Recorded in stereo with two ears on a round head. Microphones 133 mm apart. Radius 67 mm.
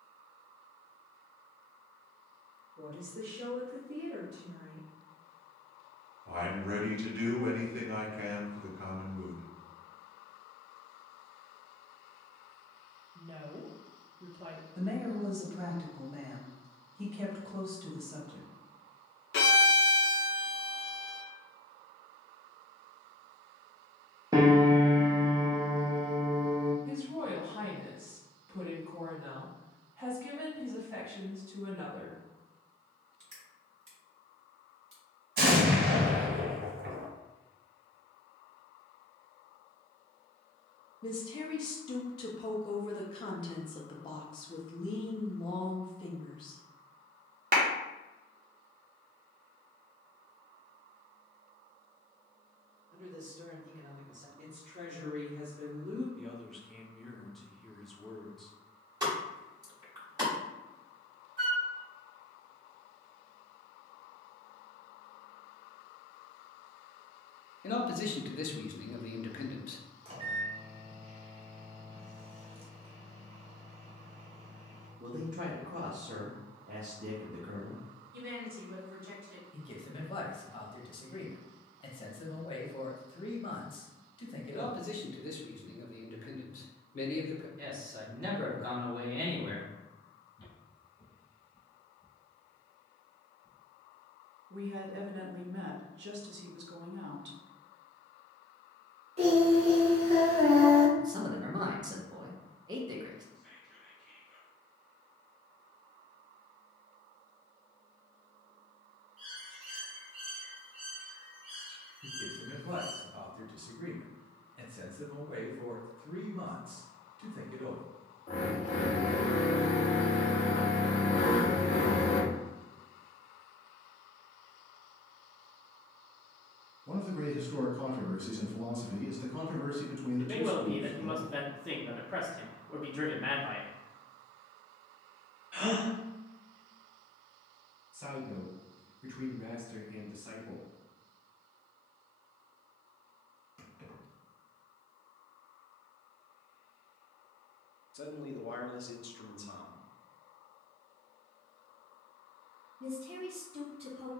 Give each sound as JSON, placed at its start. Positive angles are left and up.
{"t": 2.8, "sound": "a woman speaking", "side_deg": -55, "distance_m": 1.0}
{"t": 6.2, "sound": "a man speaking", "side_deg": -70, "distance_m": 1.0}
{"t": 13.2, "sound": "a woman speaking", "side_deg": -30, "distance_m": 0.6}
{"t": 14.8, "sound": "a woman speaking", "side_deg": -20, "distance_m": 1.1}
{"t": 19.3, "sound": "a violin", "side_deg": 80, "distance_m": 0.6}
{"t": 24.3, "sound": "a piano", "side_deg": -25, "distance_m": 0.5}
{"t": 26.9, "sound": "a woman speaking", "side_deg": -15, "distance_m": 1.2}
{"t": 33.2, "sound": "crushing", "side_deg": -45, "distance_m": 1.3}
{"t": 35.4, "sound": "an explosion", "side_deg": -70, "distance_m": 0.6}
{"t": 41.0, "sound": "a woman speaking", "side_deg": 30, "distance_m": 0.5}
{"t": 47.5, "sound": "a clap", "side_deg": -60, "distance_m": 0.8}
{"t": 52.9, "sound": "a man speaking", "side_deg": -55, "distance_m": 1.0}
{"t": 54.4, "sound": "a woman speaking", "side_deg": -45, "distance_m": 0.8}
{"t": 56.1, "sound": "a man speaking", "side_deg": 0, "distance_m": 0.6}
{"t": 59.0, "sound": "a pop", "side_deg": -25, "distance_m": 1.4}
{"t": 61.4, "sound": "a flute", "side_deg": -35, "distance_m": 1.1}
{"t": 67.6, "sound": "a man speaking", "side_deg": 60, "distance_m": 0.5}
{"t": 70.0, "sound": "a microwave", "side_deg": -40, "distance_m": 0.5}
{"t": 75.0, "sound": "a man speaking", "side_deg": -55, "distance_m": 0.6}
{"t": 78.1, "sound": "a woman speaking", "side_deg": -65, "distance_m": 1.2}
{"t": 79.5, "sound": "a man speaking", "side_deg": 35, "distance_m": 0.7}
{"t": 84.5, "sound": "a man speaking", "side_deg": 60, "distance_m": 0.9}
{"t": 87.6, "sound": "a man speaking", "side_deg": -60, "distance_m": 1.4}
{"t": 90.4, "sound": "footsteps", "side_deg": 30, "distance_m": 1.8}
{"t": 94.5, "sound": "a woman speaking", "side_deg": -80, "distance_m": 0.7}
{"t": 99.2, "sound": "singing", "side_deg": -45, "distance_m": 0.9}
{"t": 101.0, "sound": "a man speaking", "side_deg": -30, "distance_m": 0.6}
{"t": 103.3, "sound": "whispering", "side_deg": 0, "distance_m": 1.2}
{"t": 109.2, "sound": "a bird", "side_deg": -40, "distance_m": 1.0}
{"t": 112.0, "sound": "a man speaking", "side_deg": -35, "distance_m": 1.1}
{"t": 118.3, "sound": "a drill", "side_deg": 45, "distance_m": 0.7}
{"t": 126.9, "sound": "a man speaking", "side_deg": -15, "distance_m": 1.2}
{"t": 130.2, "sound": "a man speaking", "side_deg": 5, "distance_m": 0.5}
{"t": 135.5, "sound": "a gasp", "side_deg": -10, "distance_m": 0.9}
{"t": 137.9, "sound": "a man speaking", "side_deg": -15, "distance_m": 1.1}
{"t": 143.6, "sound": "keys jangling", "side_deg": -15, "distance_m": 1.5}
{"t": 147.9, "sound": "a man speaking", "side_deg": 70, "distance_m": 0.6}
{"t": 152.8, "sound": "a woman speaking", "side_deg": -40, "distance_m": 1.1}